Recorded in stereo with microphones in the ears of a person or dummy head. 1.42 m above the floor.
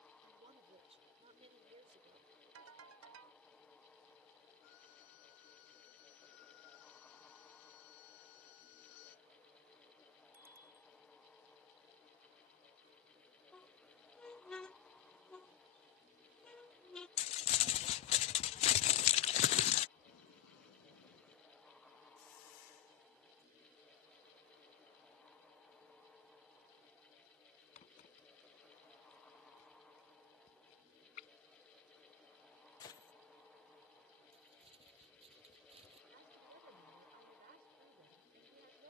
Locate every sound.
0.2 s a woman speaking: 30° right (ahead or behind)
2.5 s a ringtone: 85° right
4.6 s a violin: 65° left (ahead or behind)
10.3 s a bicycle bell: 15° right (ahead or behind)
13.5 s a squeak: 5° left (ahead or behind)
17.2 s crumpling: 35° left (ahead or behind)
20.0 s tape being pulled: 80° left
22.2 s a hiss: 50° left (ahead or behind)
27.8 s a crack: 35° left (ahead or behind)
32.8 s a gunshot: 20° left (ahead or behind)
34.3 s crumpling: 30° right (ahead or behind)
36.1 s a woman speaking: 50° right (ahead or behind)